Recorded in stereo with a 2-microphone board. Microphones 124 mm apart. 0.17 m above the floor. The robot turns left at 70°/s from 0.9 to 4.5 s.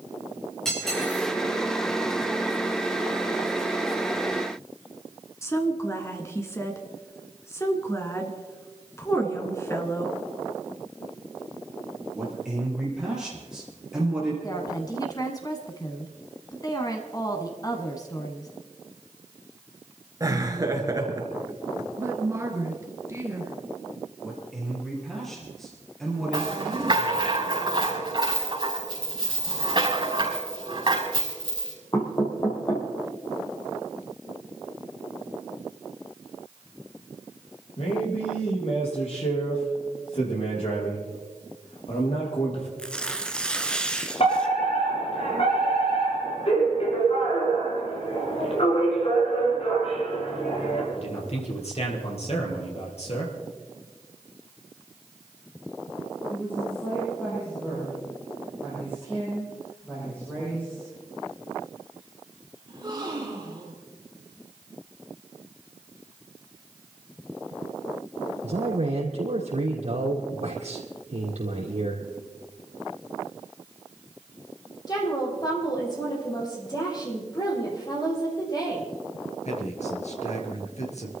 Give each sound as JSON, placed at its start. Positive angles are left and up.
{"t": 0.7, "sound": "cutlery clinking", "side_deg": 5, "distance_m": 7.0}
{"t": 5.4, "sound": "a woman speaking", "side_deg": 20, "distance_m": 2.0}
{"t": 12.2, "sound": "a man speaking", "side_deg": -5, "distance_m": 5.0}
{"t": 14.4, "sound": "a woman speaking", "side_deg": 30, "distance_m": 1.2}
{"t": 20.2, "sound": "laughter", "side_deg": -30, "distance_m": 3.0}
{"t": 22.0, "sound": "a woman speaking", "side_deg": -20, "distance_m": 2.5}
{"t": 24.2, "sound": "a man speaking", "side_deg": 0, "distance_m": 4.5}
{"t": 26.3, "sound": "a rattle", "side_deg": -40, "distance_m": 6.0}
{"t": 31.9, "sound": "knocking", "side_deg": 35, "distance_m": 3.5}
{"t": 37.8, "sound": "a man speaking", "side_deg": 60, "distance_m": 7.0}
{"t": 42.8, "sound": "tearing paper", "side_deg": 5, "distance_m": 1.2}
{"t": 44.2, "sound": "a fire alarm", "side_deg": 55, "distance_m": 7.0}
{"t": 50.9, "sound": "a man speaking", "side_deg": 55, "distance_m": 4.5}
{"t": 56.3, "sound": "a woman speaking", "side_deg": 15, "distance_m": 9.0}
{"t": 62.7, "sound": "a gasp", "side_deg": -30, "distance_m": 5.5}
{"t": 68.4, "sound": "a man speaking", "side_deg": -65, "distance_m": 5.0}
{"t": 74.9, "sound": "a woman speaking", "side_deg": 35, "distance_m": 6.0}
{"t": 79.5, "sound": "a man speaking", "side_deg": 65, "distance_m": 3.0}